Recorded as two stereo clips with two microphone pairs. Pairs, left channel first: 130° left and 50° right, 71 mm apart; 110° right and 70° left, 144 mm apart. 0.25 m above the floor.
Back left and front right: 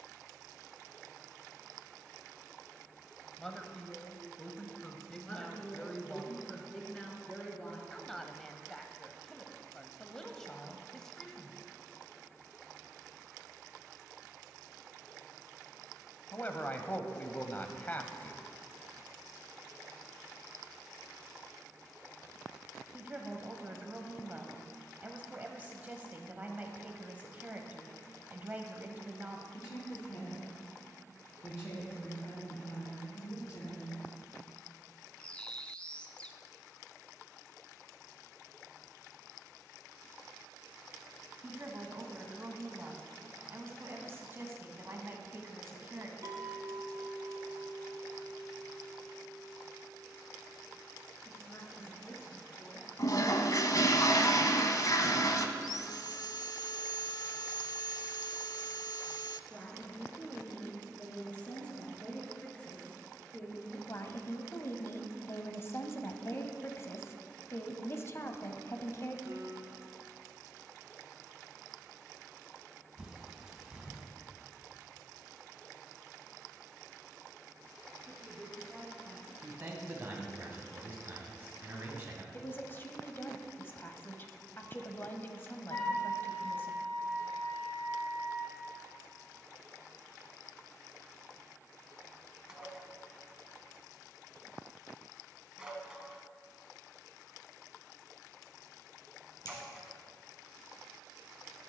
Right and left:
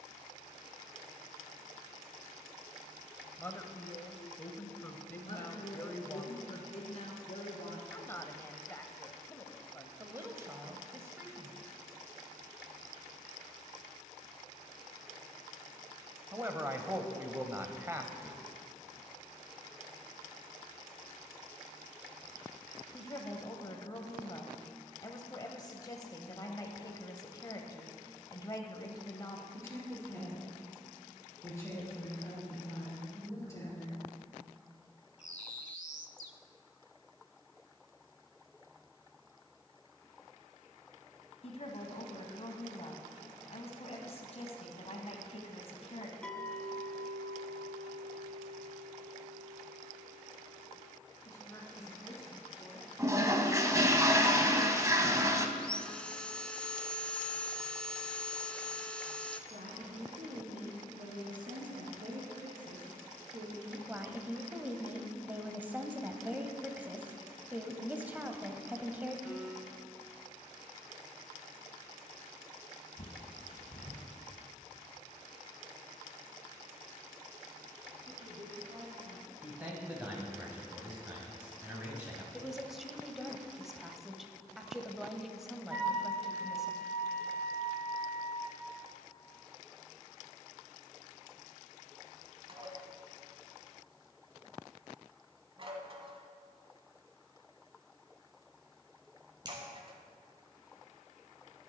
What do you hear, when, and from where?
3.4 s a woman speaking: 160° right, 1.0 m
5.2 s a woman speaking: 155° right, 3 m
7.9 s a woman speaking: 150° right, 1.0 m
10.0 s a woman speaking: 65° left, 0.9 m
16.3 s a man speaking: 115° left, 1.0 m
22.9 s a woman speaking: 85° right, 1.0 m
29.5 s a woman speaking: straight behind, 4.5 m
35.2 s a bird: 60° left, 0.7 m
41.4 s a woman speaking: 90° right, 2 m
46.2 s a clink: 25° right, 1.4 m
51.2 s a woman speaking: straight behind, 3 m
53.0 s a toilet flushing: 130° left, 1.0 m
55.6 s sawing: 165° left, 0.5 m
59.5 s a woman speaking: 60° left, 3 m
63.9 s a woman speaking: 140° left, 1.1 m
69.2 s a piano: 5° right, 2.5 m
73.0 s a bird: 125° right, 2 m
78.1 s a woman speaking: 45° left, 3 m
79.4 s a man speaking: straight ahead, 2.0 m
82.3 s a woman speaking: 155° left, 1.1 m
85.7 s a flute: 140° left, 3 m
92.5 s dishes clattering: 25° left, 1.4 m
99.5 s a finger snap: 130° left, 3.5 m